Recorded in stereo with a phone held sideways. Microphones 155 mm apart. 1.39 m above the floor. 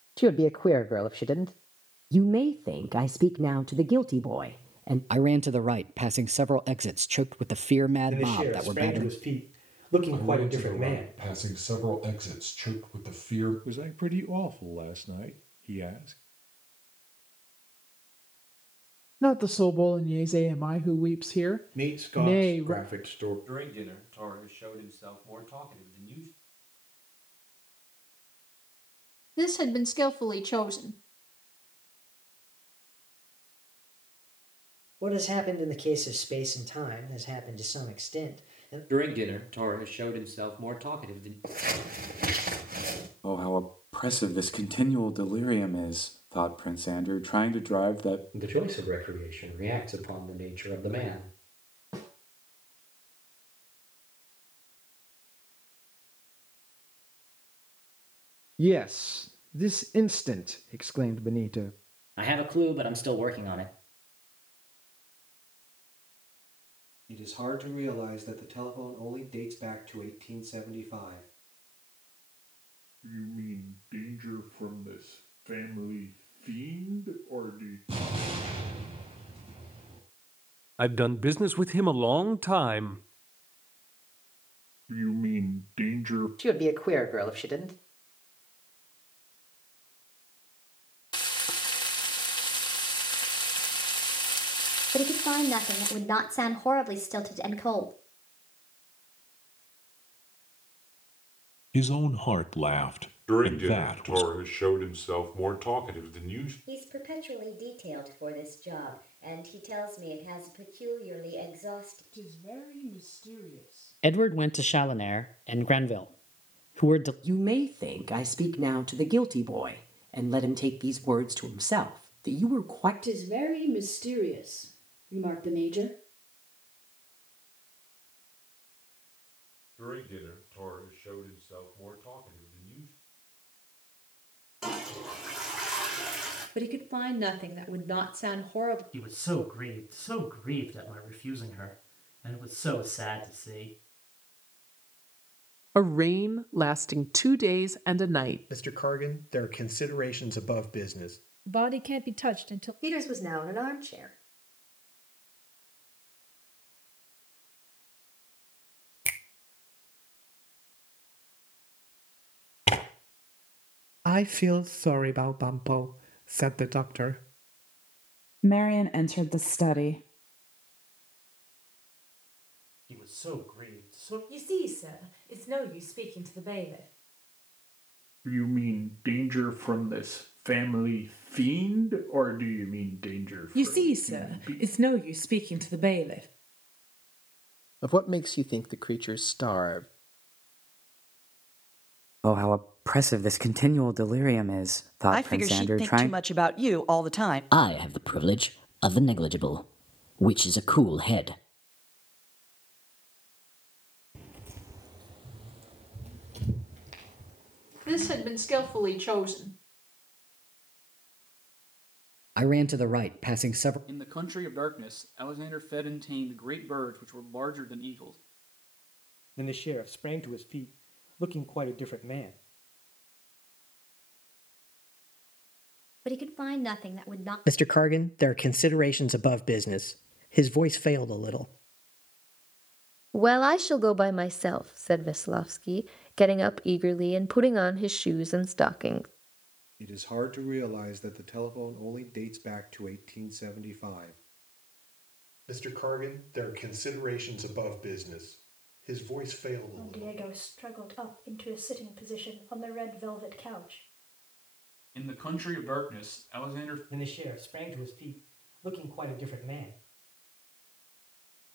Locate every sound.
0.2 s a man speaking: 30° left (ahead or behind), 0.5 m
2.1 s a woman speaking: 25° right (ahead or behind), 0.6 m
5.1 s a man speaking: 50° right (ahead or behind), 0.5 m
8.1 s a man speaking: 55° right (ahead or behind), 5 m
10.1 s a man speaking: 40° right (ahead or behind), 7 m
13.7 s a man speaking: 60° right (ahead or behind), 1.4 m
19.2 s a woman speaking: 10° left (ahead or behind), 0.7 m
21.8 s a man speaking: 70° right (ahead or behind), 4 m
23.5 s a man speaking: 20° right (ahead or behind), 7.5 m
29.4 s a woman speaking: 25° left (ahead or behind), 1.9 m
35.0 s a man speaking: 50° right (ahead or behind), 4 m
38.9 s a man speaking: 70° right (ahead or behind), 3 m
41.4 s scissors: 85° right, 5.5 m
43.2 s a man speaking: 35° left (ahead or behind), 1.6 m
48.3 s a man speaking: 85° right, 5.5 m
51.9 s a snare drum: 25° right (ahead or behind), 7 m
58.6 s a man speaking: 10° right (ahead or behind), 0.6 m
62.2 s a man speaking: 80° right, 3 m
67.1 s a man speaking: 45° right (ahead or behind), 8.5 m
73.0 s a man speaking: 80° right, 3 m
77.9 s an explosion: 40° right (ahead or behind), 6.5 m
80.8 s a man speaking: 15° right (ahead or behind), 0.6 m
84.9 s a man speaking: 55° right (ahead or behind), 1.6 m
86.4 s a man speaking: centre (ahead or behind), 3 m
91.1 s frying: 30° left (ahead or behind), 1.6 m
94.9 s a woman speaking: 20° left (ahead or behind), 3 m
101.7 s a man speaking: 50° left (ahead or behind), 0.9 m
103.3 s a man speaking: 5° left (ahead or behind), 5 m
106.7 s a woman speaking: 90° right, 5.5 m
112.1 s a woman speaking: 10° left (ahead or behind), 9.5 m
114.0 s a man speaking: 50° left (ahead or behind), 0.7 m
117.2 s a woman speaking: 25° right (ahead or behind), 2 m
123.0 s a woman speaking: 75° right (ahead or behind), 3.5 m
129.8 s a man speaking: 10° left (ahead or behind), 6 m
134.6 s a toilet flushing: 5° right (ahead or behind), 7 m
136.6 s a woman speaking: 90° right, 3.5 m
138.9 s a man speaking: 10° left (ahead or behind), 9.5 m
145.8 s a woman speaking: 20° right (ahead or behind), 0.5 m
148.5 s a man speaking: 75° left (ahead or behind), 1.5 m
151.5 s a woman speaking: 65° right (ahead or behind), 1.0 m
152.8 s a woman speaking: 20° right (ahead or behind), 3.5 m
159.1 s a finger snap: 15° right (ahead or behind), 0.8 m
162.7 s tearing paper: 45° left (ahead or behind), 1.8 m
164.1 s a man speaking: 70° right (ahead or behind), 0.9 m
168.4 s a woman speaking: 55° left (ahead or behind), 0.7 m
172.9 s a man speaking: 35° right (ahead or behind), 6 m
174.3 s a woman speaking: 20° right (ahead or behind), 7 m
178.2 s a man speaking: 20° right (ahead or behind), 2 m
183.6 s a woman speaking: 75° right (ahead or behind), 1.7 m
187.8 s a man speaking: 30° left (ahead or behind), 0.6 m
192.2 s a man speaking: 20° right (ahead or behind), 0.6 m
195.1 s a man speaking: 5° left (ahead or behind), 0.7 m
197.5 s a man speaking: 35° left (ahead or behind), 0.5 m
204.2 s footsteps: 5° right (ahead or behind), 1.7 m; by 208.8 s 65° right (ahead or behind), 5 m
207.9 s a woman speaking: 15° right (ahead or behind), 4.5 m
212.4 s a man speaking: 75° right (ahead or behind), 1.0 m
213.9 s a man speaking: 30° right (ahead or behind), 2 m
219.4 s a man speaking: 40° left (ahead or behind), 1.4 m
226.1 s a woman speaking: centre (ahead or behind), 2.5 m
227.5 s a man speaking: 70° left (ahead or behind), 0.6 m
233.1 s a woman speaking: 5° right (ahead or behind), 0.6 m
239.8 s a man speaking: 70° right (ahead or behind), 2 m
245.5 s a man speaking: 90° right, 6 m
249.8 s a woman speaking: 10° right (ahead or behind), 8 m
254.9 s a man speaking: 10° left (ahead or behind), 7.5 m
256.9 s a man speaking: 40° right (ahead or behind), 9.5 m